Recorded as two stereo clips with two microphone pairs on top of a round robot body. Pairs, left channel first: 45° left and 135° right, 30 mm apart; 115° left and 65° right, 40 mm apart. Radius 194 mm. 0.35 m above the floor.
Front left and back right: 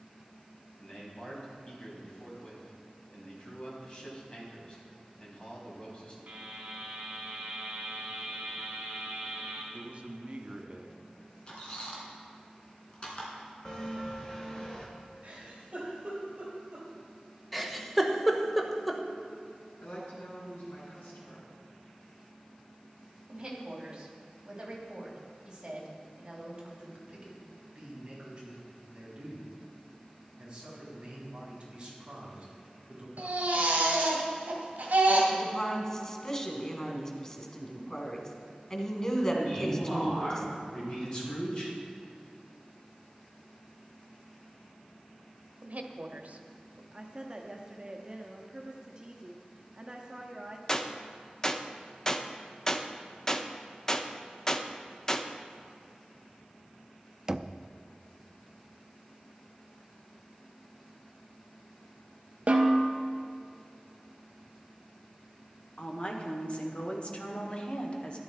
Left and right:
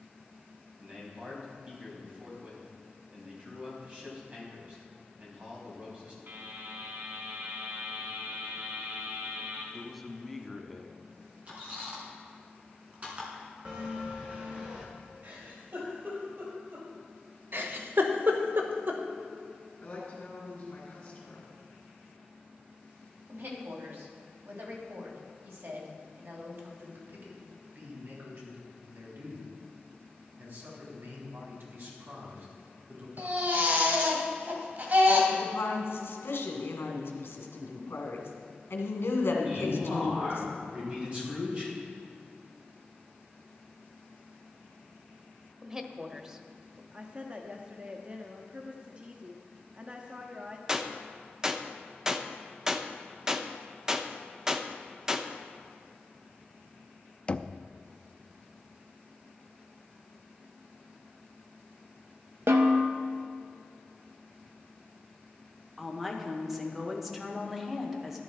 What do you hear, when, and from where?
0.8 s a man speaking: 5° right, 3.5 m
6.3 s a buzzer: 95° right, 3.5 m
9.7 s a man speaking: 150° right, 1.4 m
11.5 s a squeak: 10° right, 3 m
13.7 s a bell: 10° right, 2.5 m
15.2 s a giggle: 85° right, 4.5 m
17.5 s a giggle: 35° right, 1.2 m
19.8 s a woman speaking: 50° left, 4.5 m
23.3 s a woman speaking: 65° right, 3 m
26.8 s a man speaking: 70° right, 4.5 m
33.2 s a baby crying: 100° right, 2.5 m
35.3 s a woman speaking: 110° left, 2 m
39.5 s a man speaking: 10° right, 4.5 m
45.6 s a woman speaking: 125° right, 1.3 m
46.9 s a woman speaking: 85° right, 1.3 m
50.7 s a gunshot: 5° right, 1.0 m
57.3 s knocking: 165° left, 0.6 m
62.5 s a snare drum: 85° right, 0.6 m
65.8 s a woman speaking: 15° left, 1.9 m